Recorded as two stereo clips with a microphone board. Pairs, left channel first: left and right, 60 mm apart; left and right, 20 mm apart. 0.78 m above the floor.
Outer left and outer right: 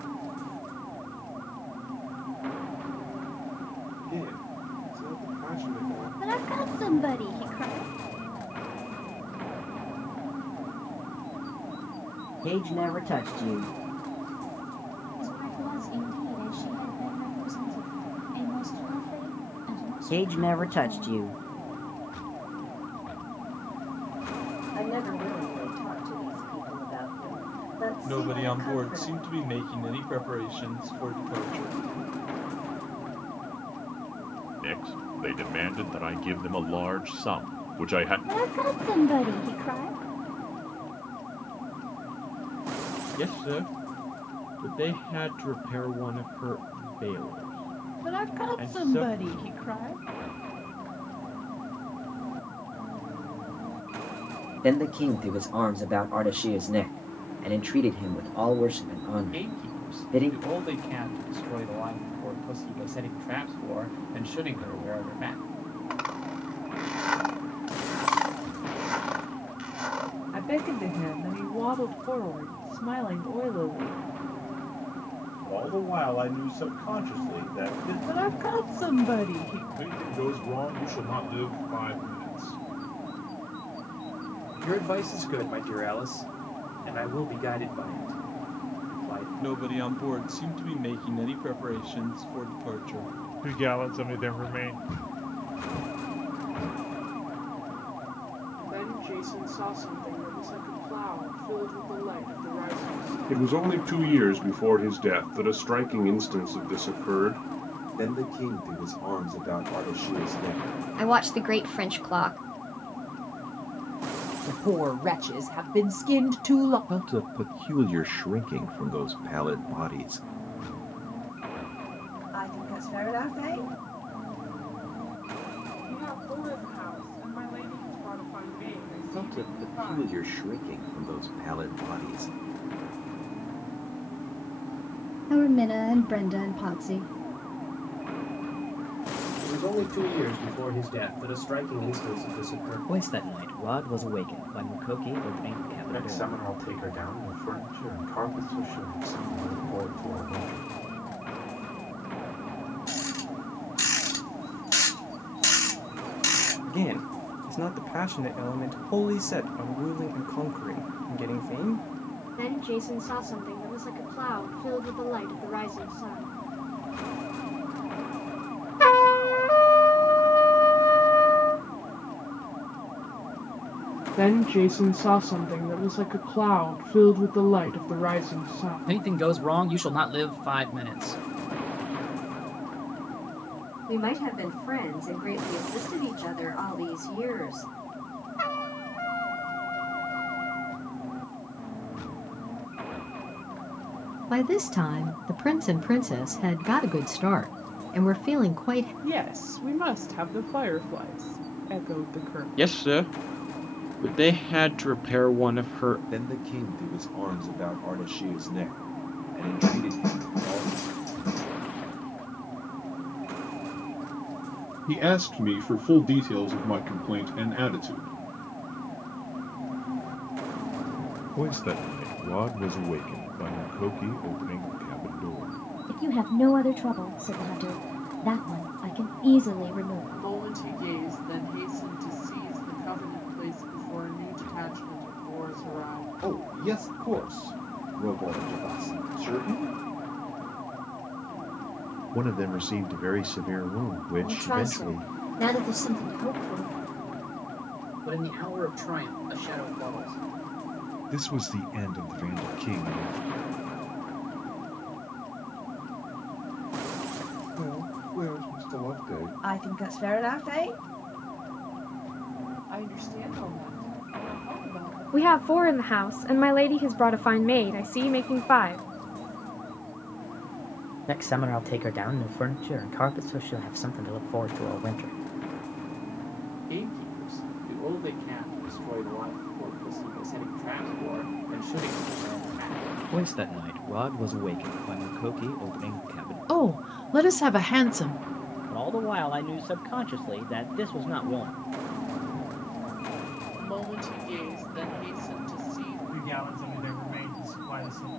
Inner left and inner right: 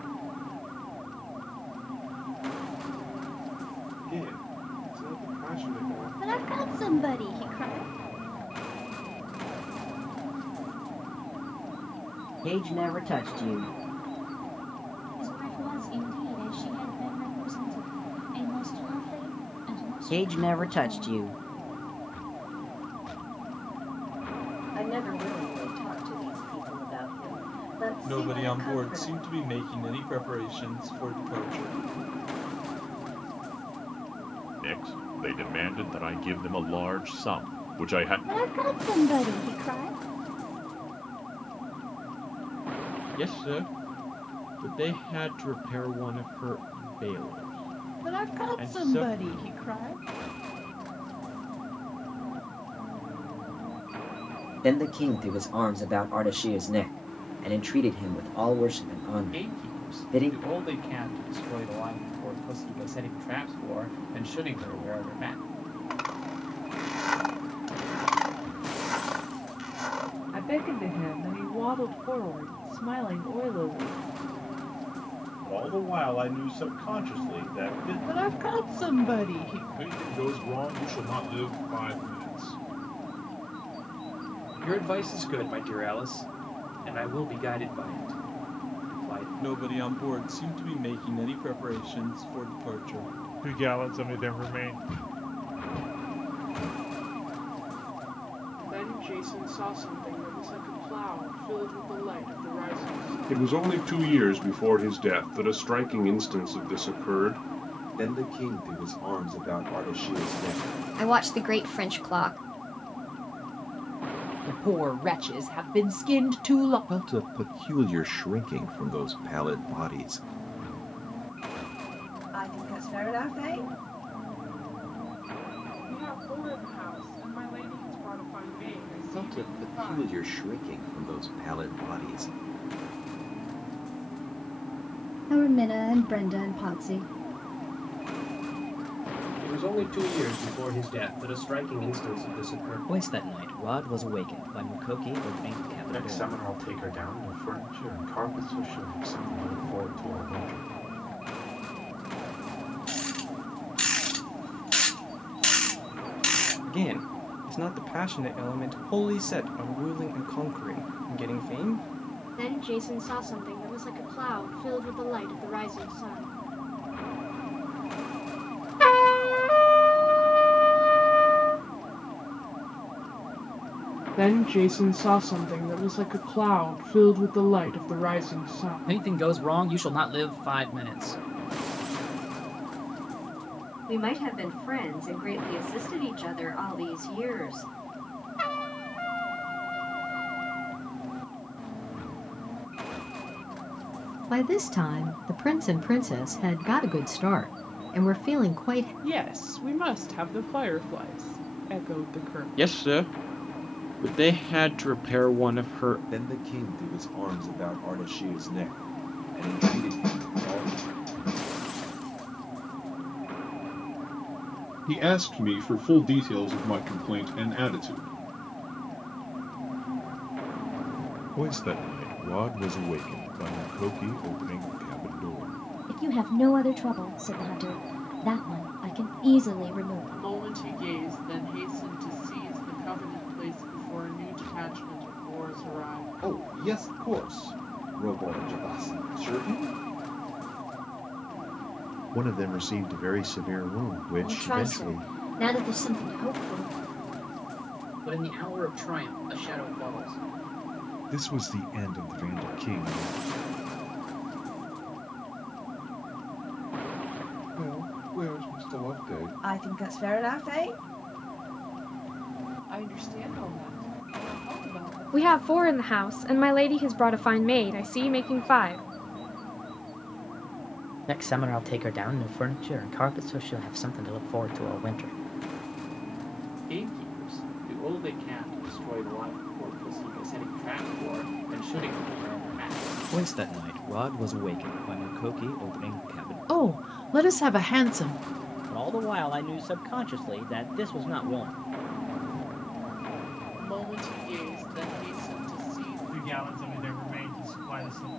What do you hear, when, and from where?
4.0 s a man speaking: 70° right (ahead or behind), 2.5 m
6.2 s a woman speaking: 25° left (ahead or behind), 1.0 m
12.4 s a man speaking: 40° left (ahead or behind), 1.0 m
15.2 s a woman speaking: 60° left (ahead or behind), 1.9 m
20.1 s a man speaking: 35° left (ahead or behind), 0.5 m
24.8 s a woman speaking: 65° left (ahead or behind), 2.5 m
28.1 s a man speaking: 20° right (ahead or behind), 1.6 m
34.6 s a man speaking: 15° right (ahead or behind), 0.6 m
38.3 s a woman speaking: 40° left (ahead or behind), 0.7 m
43.2 s a man speaking: 35° left (ahead or behind), 0.6 m
48.0 s a woman speaking: 15° left (ahead or behind), 0.8 m
54.6 s a man speaking: 25° right (ahead or behind), 1.5 m
59.3 s a man speaking: 20° right (ahead or behind), 1.8 m
65.9 s a zipper: 20° right (ahead or behind), 0.9 m
70.3 s a woman speaking: 15° left (ahead or behind), 0.8 m
75.5 s a man speaking: 65° left (ahead or behind), 2.5 m
78.1 s a woman speaking: 45° left (ahead or behind), 0.7 m
79.8 s a man speaking: 50° left (ahead or behind), 2 m
84.6 s a man speaking: 55° left (ahead or behind), 1.3 m
89.4 s a man speaking: 10° right (ahead or behind), 0.7 m
93.4 s a man speaking: 15° left (ahead or behind), 0.5 m
94.9 s a thud: 90° left, 1.8 m
98.7 s a woman speaking: 65° right (ahead or behind), 1.7 m
103.3 s a man speaking: 45° right (ahead or behind), 1.1 m
108.0 s a man speaking: 70° left (ahead or behind), 2.5 m
111.0 s a woman speaking: 15° right (ahead or behind), 0.8 m
114.5 s a woman speaking: 55° right (ahead or behind), 0.7 m
116.9 s a man speaking: 30° right (ahead or behind), 0.6 m
122.3 s a woman speaking: 65° left (ahead or behind), 2 m
125.9 s a woman speaking: 35° left (ahead or behind), 2 m
129.1 s a man speaking: 40° right (ahead or behind), 1.1 m
135.3 s a woman speaking: centre (ahead or behind), 0.7 m
139.4 s a man speaking: 70° left (ahead or behind), 2.5 m
142.9 s a man speaking: 35° left (ahead or behind), 0.7 m
145.9 s a man speaking: 55° left (ahead or behind), 3 m
152.9 s a rattle: 75° left (ahead or behind), 2.5 m
156.7 s a man speaking: 45° left (ahead or behind), 0.8 m
162.4 s a woman speaking: 50° left (ahead or behind), 1.1 m
168.8 s a trumpet: 55° left (ahead or behind), 0.8 m
174.2 s a woman speaking: 30° left (ahead or behind), 0.9 m
178.9 s a man speaking: 10° right (ahead or behind), 0.7 m
183.9 s a woman speaking: 70° left (ahead or behind), 2.5 m
188.4 s a trumpet: 50° left (ahead or behind), 0.6 m
194.3 s a woman speaking: 10° right (ahead or behind), 0.7 m
199.0 s a woman speaking: 45° right (ahead or behind), 0.9 m
202.6 s a man speaking: 5° left (ahead or behind), 0.7 m
206.1 s a man speaking: 15° right (ahead or behind), 0.9 m
209.6 s a snare drum: 65° left (ahead or behind), 1.5 m
214.9 s a man speaking: 35° right (ahead or behind), 1.0 m
221.4 s a man speaking: 30° left (ahead or behind), 0.5 m
225.9 s a woman speaking: 30° left (ahead or behind), 1.3 m
230.1 s a woman speaking: 65° left (ahead or behind), 2 m
236.2 s a man speaking: 45° right (ahead or behind), 1.3 m
242.1 s a man speaking: 20° right (ahead or behind), 0.6 m
244.2 s a woman speaking: 65° left (ahead or behind), 1.7 m
248.0 s a man speaking: 65° right (ahead or behind), 2.5 m
251.1 s a man speaking: 10° right (ahead or behind), 0.5 m
257.6 s a man speaking: 70° left (ahead or behind), 2.5 m
259.4 s a woman speaking: 15° left (ahead or behind), 1.0 m
262.7 s a woman speaking: 55° right (ahead or behind), 1.8 m
265.1 s a woman speaking: 35° left (ahead or behind), 0.6 m
271.1 s a man speaking: 40° left (ahead or behind), 0.7 m
276.7 s a man speaking: 80° right, 2 m
283.1 s a man speaking: 25° right (ahead or behind), 0.6 m
286.5 s a woman speaking: 5° left (ahead or behind), 0.5 m
288.7 s a man speaking: 25° left (ahead or behind), 0.5 m
293.6 s a woman speaking: 5° left (ahead or behind), 1.5 m
296.1 s a man speaking: 75° left (ahead or behind), 3 m